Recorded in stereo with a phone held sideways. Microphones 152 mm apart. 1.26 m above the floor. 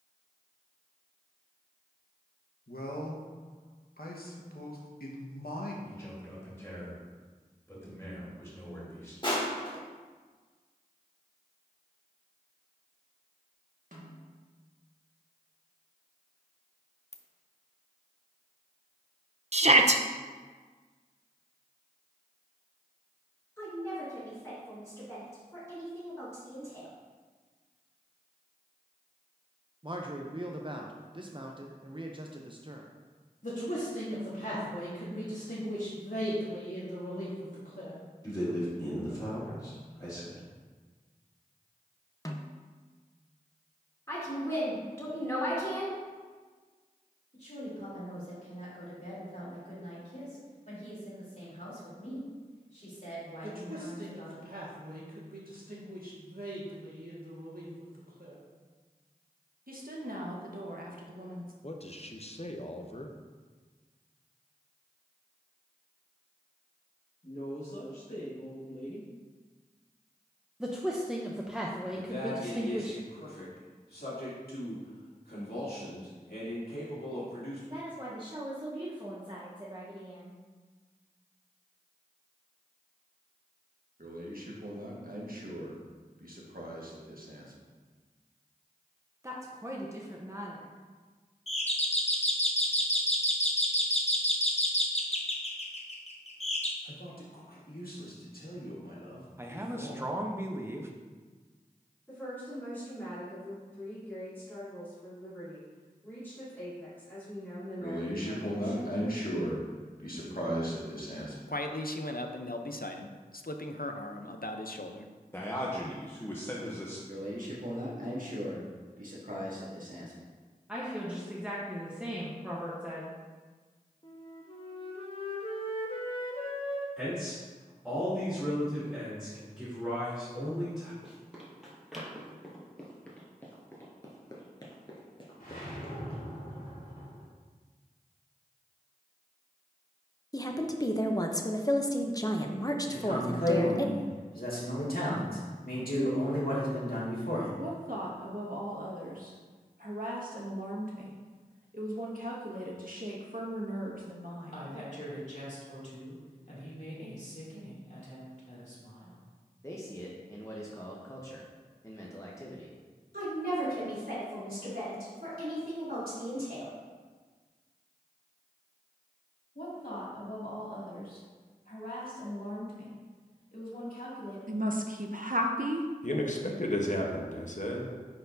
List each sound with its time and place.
2.7 s a man speaking: 80° left, 1.1 m
5.8 s a man speaking: 15° left (ahead or behind), 2.5 m
9.2 s crushing: 30° left (ahead or behind), 1.2 m
13.9 s a snare drum: 60° right (ahead or behind), 1.5 m
17.1 s a ringtone: 45° left (ahead or behind), 0.6 m
19.5 s a shout: 45° right (ahead or behind), 0.5 m
23.6 s a woman speaking: 20° left (ahead or behind), 1.7 m
29.8 s a man speaking: 35° right (ahead or behind), 0.5 m
33.4 s a man speaking: 60° left (ahead or behind), 1.2 m
38.2 s a man speaking: 25° left (ahead or behind), 3 m
42.2 s a snare drum: 25° left (ahead or behind), 0.5 m
44.1 s a woman speaking: 20° left (ahead or behind), 2 m
47.3 s a woman speaking: 50° left (ahead or behind), 3 m
53.4 s a man speaking: 70° right (ahead or behind), 1.6 m
59.7 s a woman speaking: 70° right (ahead or behind), 1.1 m
61.6 s a man speaking: 45° left (ahead or behind), 0.6 m
67.2 s a woman speaking: 50° left (ahead or behind), 1.4 m
70.6 s a man speaking: 5° right (ahead or behind), 0.5 m
72.0 s a man speaking: 85° left, 2.5 m
77.7 s a woman speaking: 30° right (ahead or behind), 0.9 m
84.0 s a man speaking: 70° right (ahead or behind), 1.3 m
89.2 s a woman speaking: 20° right (ahead or behind), 0.7 m
91.5 s a doorbell: 45° left (ahead or behind), 0.7 m
96.8 s a man speaking: 80° left, 1.9 m
99.4 s a man speaking: 15° right (ahead or behind), 0.7 m
102.1 s a woman speaking: 15° left (ahead or behind), 3 m
107.8 s a man speaking: 70° left (ahead or behind), 1.7 m
111.5 s a man speaking: 75° left (ahead or behind), 0.5 m
115.3 s a man speaking: 15° left (ahead or behind), 0.7 m
117.1 s a man speaking: 65° right (ahead or behind), 1.3 m
120.7 s a woman speaking: 10° right (ahead or behind), 1.0 m
124.0 s a flute: 35° left (ahead or behind), 0.9 m
127.0 s a man speaking: 5° right (ahead or behind), 2 m
131.0 s running footsteps: 5° right (ahead or behind), 2.5 m; by 136.2 s 40° left (ahead or behind), 1.6 m
135.4 s a whoosh: 65° left (ahead or behind), 2.5 m
140.3 s a woman speaking: 25° left (ahead or behind), 0.6 m
142.9 s a man speaking: 75° left (ahead or behind), 2 m
147.6 s a woman speaking: 65° right (ahead or behind), 1.5 m
154.5 s a woman speaking: 50° left (ahead or behind), 2.5 m
159.6 s a man speaking: 20° left (ahead or behind), 0.8 m
163.1 s a woman speaking: 75° right (ahead or behind), 3 m
169.6 s a woman speaking: 70° left (ahead or behind), 2 m
174.5 s a woman speaking: 65° right (ahead or behind), 0.6 m
176.0 s a man speaking: 55° left (ahead or behind), 0.8 m